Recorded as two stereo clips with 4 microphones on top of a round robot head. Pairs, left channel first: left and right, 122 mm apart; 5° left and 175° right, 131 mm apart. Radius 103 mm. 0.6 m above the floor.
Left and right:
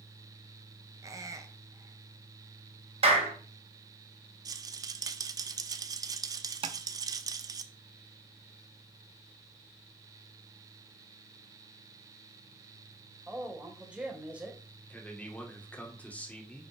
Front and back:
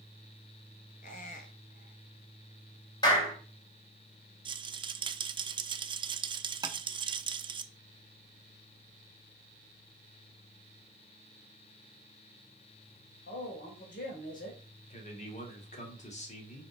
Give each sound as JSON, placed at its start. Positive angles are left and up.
{"t": 1.0, "sound": "a squeak", "azimuth_deg": -35, "distance_m": 0.7}
{"t": 3.0, "sound": "a clap", "azimuth_deg": -55, "distance_m": 3.0}
{"t": 4.5, "sound": "a rattle", "azimuth_deg": -140, "distance_m": 0.6}
{"t": 6.6, "sound": "tapping", "azimuth_deg": -120, "distance_m": 0.6}
{"t": 13.3, "sound": "a woman speaking", "azimuth_deg": -10, "distance_m": 3.0}
{"t": 14.9, "sound": "a man speaking", "azimuth_deg": 15, "distance_m": 2.5}